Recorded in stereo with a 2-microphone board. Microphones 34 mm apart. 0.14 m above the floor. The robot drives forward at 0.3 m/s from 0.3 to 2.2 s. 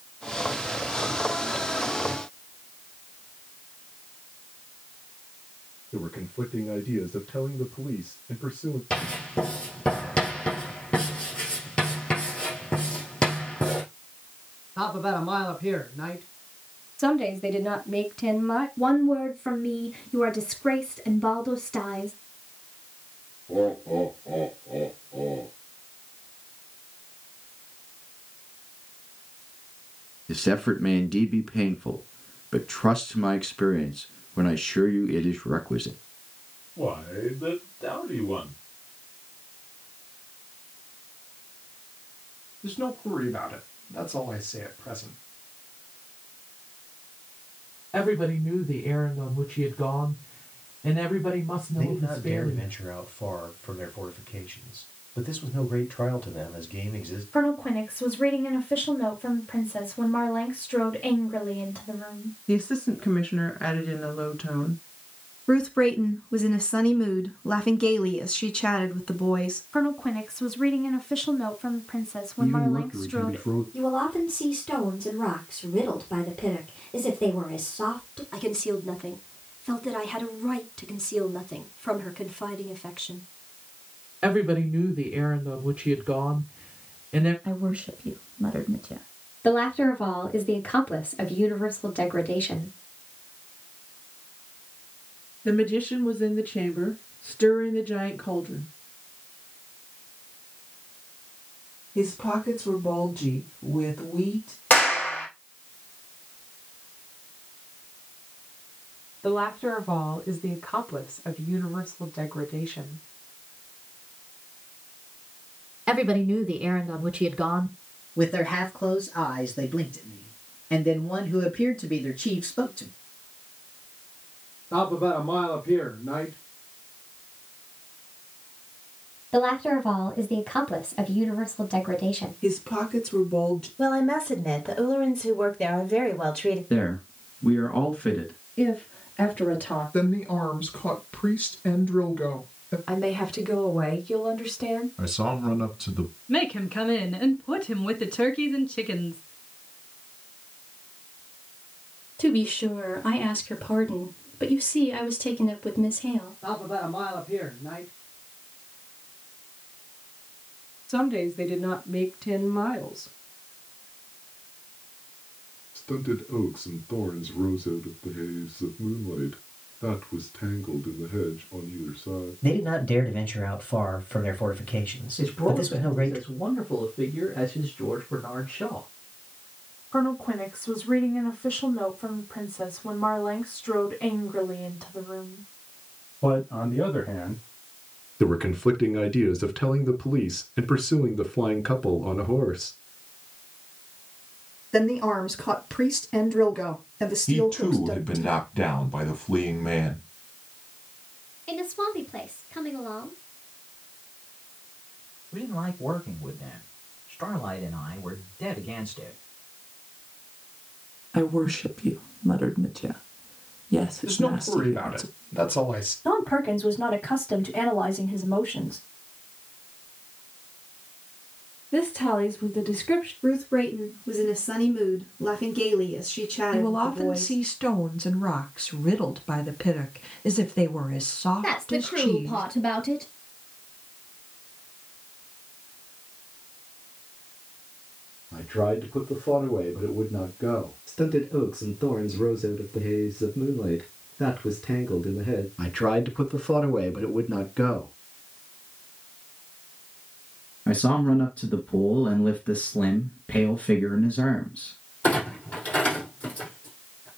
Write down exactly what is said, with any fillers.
There were conflicting ideas of telling the police in pursuant to Top about a mile up here, Knight. Some days they did not make ten miles. One word from me, you are disgraced, and Baldos dies. Oh, oh, oh, oh, oh. This effort may indeed be painful, but trust to my experience when I assure you it is requisite. Why, the dowdy one. There's no worry about it. That's all I say at present. Everybody knew the errand on which he had gone, and everybody must know of his failing. They did not dare venture out far from their fortifications, but this was no great trial to them, as game existed. Colonel Quinnox was reading an official note from the princess when Marlanx strode angrily into the room. The assistant commissioner added in a low tone. Ruth Brayton was in a sunny mood, laughing gaily as she chatted with the boys. Colonel Quinnox was reading an official note from the princess when Marlanx strode... You will often see stones and rocks riddled by the Piddock, as if they were as soft... I concealed nothing, felt that I had a right to conceal nothing from her confiding affection. Everybody knew the errand on which he had gone, and... There... I worship you, muttered Mitya. The laughter of all is the accomplice of universal degradation. The magician was in the chamber, stirring the giant cauldron. His pockets were bulgy with wheat. The laughter of all is the accomplice of universal degradation. Everybody knew the errand on which he had gone. With their half-closed eyes, they blinked at me, and then one who appeared to be their chief spoke to me. Stop about a mile up here, Knight. The laughter of all is the accomplice of universal degradation. His pockets were bulged. Well, I must admit, the Ullerans who work there are very well treated. There, we are all fitted. If, after a talk... Then the arms caught Priest and Drilgo. I may have to go away, you'll understand? I saw him run up to the... Make him come in and put him with the turkeys and chickens. To be sure, I ask your pardon. But you see, I was taken up with Miss Hale. Stop about a mile up here, Knight. Some days they did not make ten miles. Stunted oaks and thorns rose out of the haze of moonlight that was tangled in the hedge on either side. They did not dare to venture out far from their fortifications. His but this was no great... as wonderful a figure as his George Bernard Shaw. Colonel Quinnox was reading an official note from the princess when Marlanx strode angrily into the room. But, on the other hand, there were conflicting ideas of telling the police and pursuing the flying couple on a horse. Then the arms caught Priest and Drilgo, and the steel... He too had been knocked down by the fleeing man. In a swampy place, coming along. We didn't like working with them. Starlight and I were dead against it. I worship you, muttered Mitya. Yes, there's no worry about it. That's all I... Don Perkins was not accustomed to analyzing his emotions. This tallies with the description. Ruth Brayton was in a sunny mood, laughing gaily as she chatted with the boys. You will often see stones and rocks riddled by the Piddock, as if they were as soft as cheese. That's the cruel part about it. I tried to put the thought away, but it would not go. Stunted oaks and thorns rose out of the haze of moonlight that was tangled in the hedge. I tried to put the thought away, but it would not go. I saw him run up to the pool and lift the slim, pale figure in his arms.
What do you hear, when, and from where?
5.9 s a man speaking: 50° left (ahead or behind), 5 m
8.9 s writing: 30° left (ahead or behind), 5 m
14.8 s a man speaking: centre (ahead or behind), 1.4 m
17.0 s a woman speaking: 10° left (ahead or behind), 1.0 m
18.8 s a woman speaking: 20° left (ahead or behind), 2.5 m
23.5 s laughter: 30° left (ahead or behind), 6.5 m
30.3 s a man speaking: 15° left (ahead or behind), 1.1 m
36.8 s a man speaking: 60° left (ahead or behind), 3.5 m
42.6 s a man speaking: 50° left (ahead or behind), 3 m
47.9 s a woman speaking: 55° left (ahead or behind), 5 m
51.8 s a man speaking: 60° left (ahead or behind), 3.5 m
57.3 s a woman speaking: 55° left (ahead or behind), 3.5 m
62.5 s a woman speaking: 30° left (ahead or behind), 1.4 m
65.5 s a woman speaking: 30° left (ahead or behind), 1.2 m
69.7 s a woman speaking: 15° left (ahead or behind), 1.1 m
72.4 s a man speaking: 35° left (ahead or behind), 4.5 m
73.7 s a woman speaking: 45° left (ahead or behind), 3 m
78.3 s a woman speaking: 20° left (ahead or behind), 1.7 m
84.2 s a woman speaking: 30° right (ahead or behind), 1.4 m
87.4 s a woman speaking: 30° right (ahead or behind), 1.2 m
89.4 s a woman speaking: 55° left (ahead or behind), 3 m
95.5 s a woman speaking: 55° left (ahead or behind), 2.5 m
102.0 s a woman speaking: 60° left (ahead or behind), 4 m
104.7 s a clap: 60° left (ahead or behind), 3.5 m
109.2 s a woman speaking: 40° left (ahead or behind), 6.5 m
115.9 s a woman speaking: 20° right (ahead or behind), 1.0 m
118.2 s a man speaking: 35° left (ahead or behind), 7 m
124.7 s a man speaking: 50° left (ahead or behind), 2.5 m
129.3 s a woman speaking: 35° left (ahead or behind), 3.5 m
132.4 s a woman speaking: 30° left (ahead or behind), 4 m
133.8 s a woman speaking: 30° left (ahead or behind), 2 m
136.7 s a man speaking: 40° left (ahead or behind), 1.9 m
138.6 s a woman speaking: 55° left (ahead or behind), 2.5 m
139.9 s a woman speaking: 50° left (ahead or behind), 2.5 m
142.9 s a woman speaking: 15° left (ahead or behind), 1.7 m
145.0 s a man speaking: 5° right (ahead or behind), 1.7 m
146.3 s a woman speaking: 35° left (ahead or behind), 1.4 m
152.2 s a woman speaking: 60° left (ahead or behind), 3 m
156.4 s a man speaking: 50° left (ahead or behind), 4 m
160.9 s a woman speaking: 15° left (ahead or behind), 1.5 m
165.8 s a man speaking: 55° left (ahead or behind), 3 m
172.4 s a man speaking: 60° left (ahead or behind), 3.5 m
175.2 s a man speaking: 50° left (ahead or behind), 6 m
179.9 s a woman speaking: 55° left (ahead or behind), 5.5 m
186.2 s a man speaking: 45° left (ahead or behind), 5.5 m
188.2 s a man speaking: 15° left (ahead or behind), 1.5 m
194.7 s a woman speaking: 25° left (ahead or behind), 3 m
197.3 s a man speaking: 35° left (ahead or behind), 4 m
201.5 s a woman speaking: 45° left (ahead or behind), 2.5 m
205.3 s a man speaking: 45° left (ahead or behind), 5.5 m
211.1 s a woman speaking: 5° left (ahead or behind), 1.3 m
214.1 s a man speaking: 55° left (ahead or behind), 3.5 m
216.1 s a woman speaking: 55° left (ahead or behind), 5 m
221.7 s a woman speaking: 55° left (ahead or behind), 3 m
223.2 s a woman speaking: 30° left (ahead or behind), 4 m
226.5 s a woman speaking: 35° left (ahead or behind), 1.5 m
231.4 s a woman speaking: 25° left (ahead or behind), 3.5 m
238.3 s a man speaking: 60° left (ahead or behind), 3 m
240.9 s a man speaking: 35° left (ahead or behind), 2.5 m
245.6 s a man speaking: 25° left (ahead or behind), 1.5 m
250.7 s a man speaking: 40° left (ahead or behind), 1.7 m
255.0 s a clunk: 50° left (ahead or behind), 4.5 m